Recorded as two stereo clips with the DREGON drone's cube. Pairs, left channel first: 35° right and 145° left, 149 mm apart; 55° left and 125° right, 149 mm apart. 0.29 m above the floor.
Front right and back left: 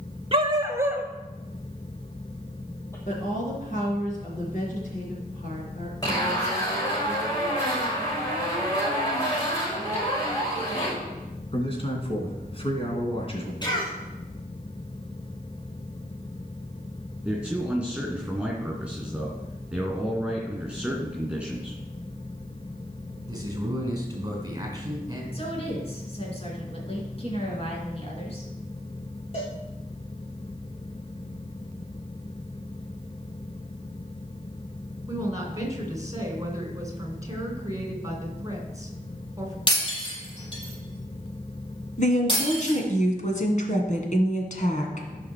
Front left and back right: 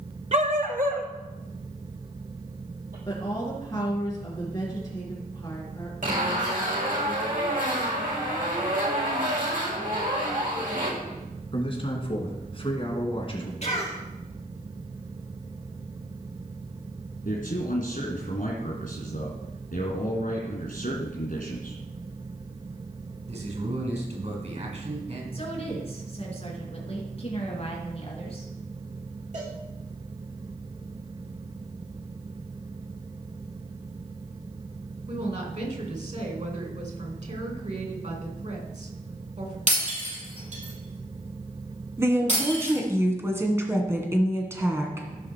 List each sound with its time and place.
0.3 s a dog barking: 165° right, 1.0 m; by 3.0 s 105° right, 3 m
3.0 s a woman speaking: 10° right, 4 m
6.0 s a zipper: 95° right, 6 m
11.5 s a man speaking: 10° left, 2.5 m
13.6 s a cough: 20° left, 2.5 m
17.2 s a man speaking: 60° left, 2.5 m
23.3 s a man speaking: 155° right, 2.5 m
25.3 s a woman speaking: 10° left, 3.5 m
29.3 s a cowbell: 85° right, 5 m
35.1 s a woman speaking: 150° right, 2.5 m
39.7 s breaking glass: 90° right, 5 m
42.0 s a woman speaking: 55° right, 2.0 m